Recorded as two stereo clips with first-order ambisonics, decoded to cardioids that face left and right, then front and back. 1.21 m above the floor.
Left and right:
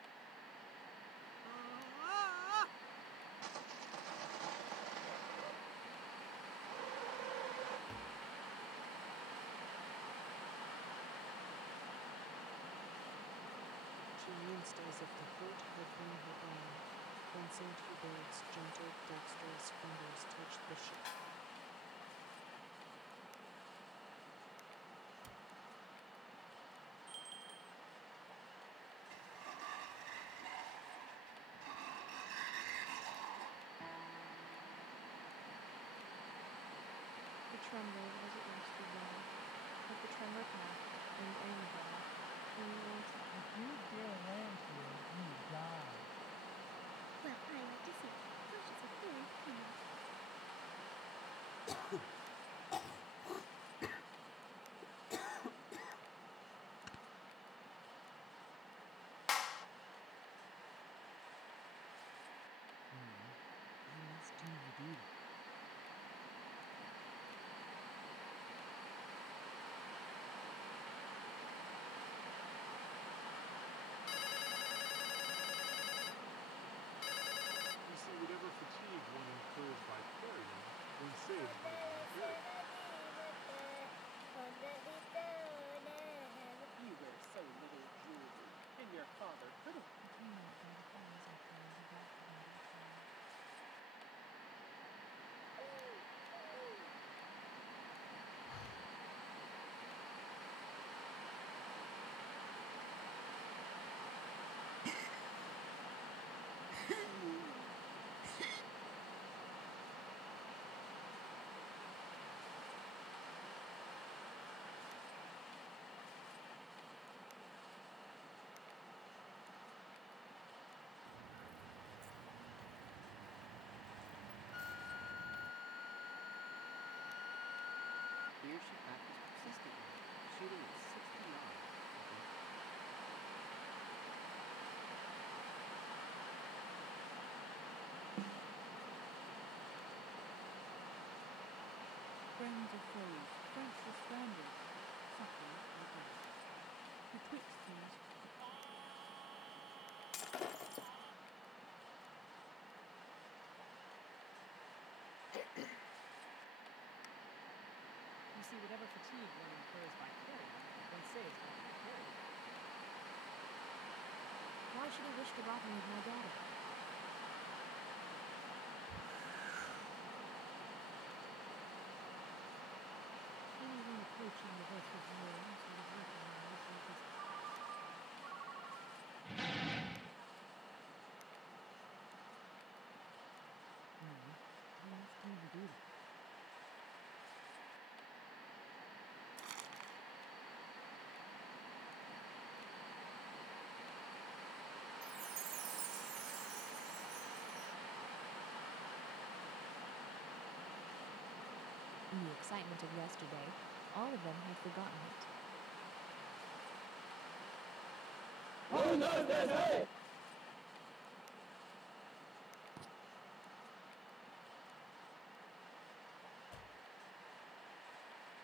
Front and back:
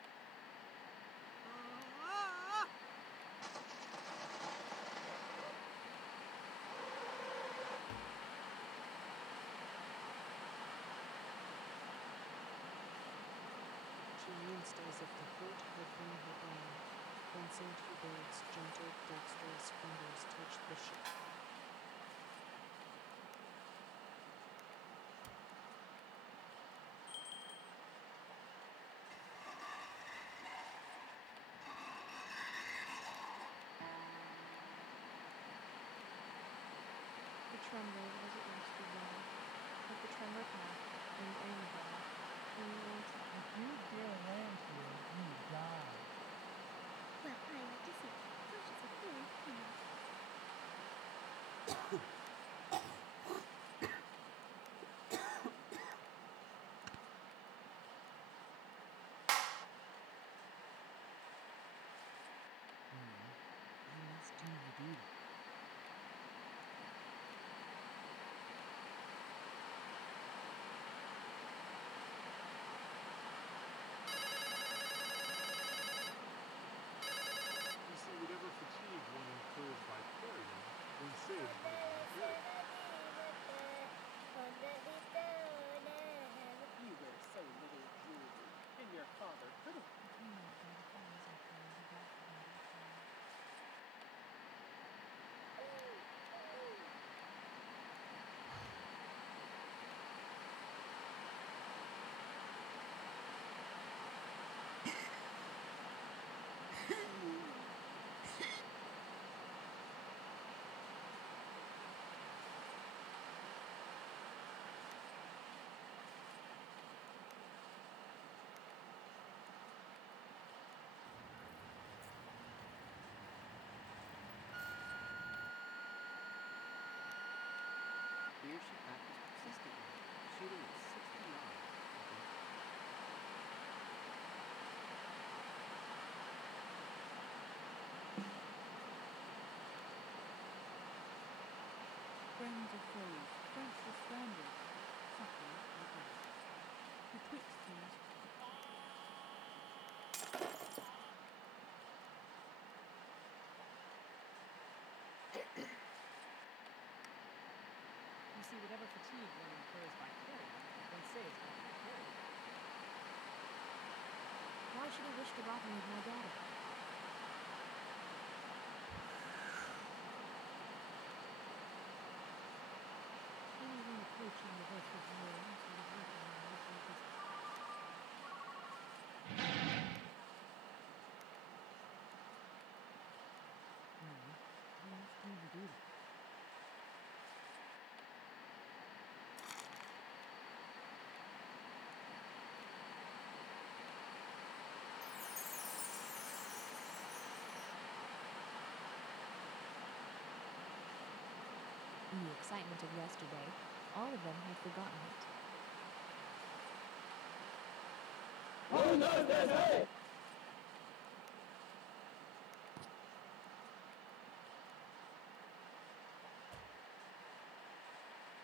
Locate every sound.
1.4 s a scream: 100° right; by 2.8 s 95° right
3.4 s sawing: 100° right
7.9 s tapping: straight ahead
14.2 s a woman speaking: 120° right
21.1 s a snare drum: 125° left
25.2 s a cupboard door: 150° right
27.1 s a bell: 20° right
29.1 s a sliding door: 85° right
33.8 s a guitar: 170° right
37.5 s a woman speaking: 125° right
43.3 s a woman speaking: 155° left
47.2 s a woman speaking: 95° right
51.7 s throat clearing: 155° left
56.9 s snoring: 160° left
59.3 s a clap: 150° left
62.9 s a woman speaking: 160° right
74.1 s a ringtone: 95° left
77.9 s a man speaking: 90° right
81.4 s singing: 165° left
86.8 s a woman speaking: 55° right
90.0 s a woman speaking: 105° right
95.6 s a bird: 160° right
98.5 s breathing: 115° left
104.8 s a gasp: 135° right
121.1 s footsteps: 105° right; by 125.5 s 85° right
124.5 s a flute: 120° left
128.4 s a man speaking: 75° right
138.2 s a snare drum: 105° right
142.4 s a woman speaking: 85° right
148.4 s singing: 130° right
150.1 s breaking glass: 120° left
155.3 s throat clearing: 80° left
158.3 s a man speaking: 120° right
164.7 s a woman speaking: 120° right
168.9 s a whoosh: 125° right
173.6 s a man speaking: 125° right
177.1 s a ringtone: 80° right
179.2 s a door slam: straight behind
184.0 s a woman speaking: 85° right
189.4 s crumpling: 75° right
195.0 s a chime: 70° right
202.1 s a woman speaking: 115° right
208.7 s a shout: 10° right
212.8 s writing: 155° right
216.5 s a door slam: 125° left